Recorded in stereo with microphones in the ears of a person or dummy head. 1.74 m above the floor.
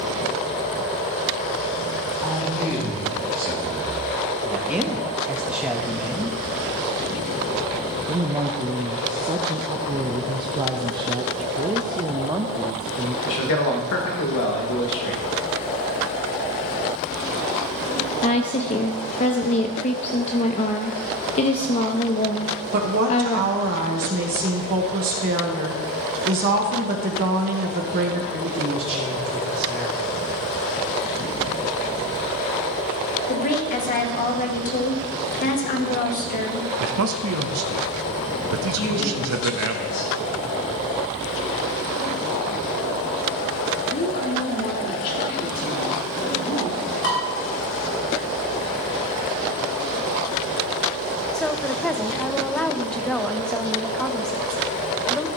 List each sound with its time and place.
2.2 s a man speaking: 15° right (ahead or behind), 1.7 m
4.5 s a man speaking: 5° right (ahead or behind), 0.7 m
8.1 s a woman speaking: 20° right (ahead or behind), 0.5 m
13.2 s a man speaking: 60° left (ahead or behind), 1.5 m
18.2 s a woman speaking: 35° left (ahead or behind), 0.6 m
22.7 s a woman speaking: 40° right (ahead or behind), 1.0 m
28.3 s a man speaking: 45° right (ahead or behind), 1.7 m
33.3 s a woman speaking: 45° left (ahead or behind), 1.4 m
36.8 s a man speaking: 70° right (ahead or behind), 0.7 m
38.8 s a man speaking: 45° left (ahead or behind), 3.5 m
43.8 s a woman speaking: 55° left (ahead or behind), 1.8 m
47.0 s dishes clattering: 70° left (ahead or behind), 4 m
51.3 s a woman speaking: 5° left (ahead or behind), 0.6 m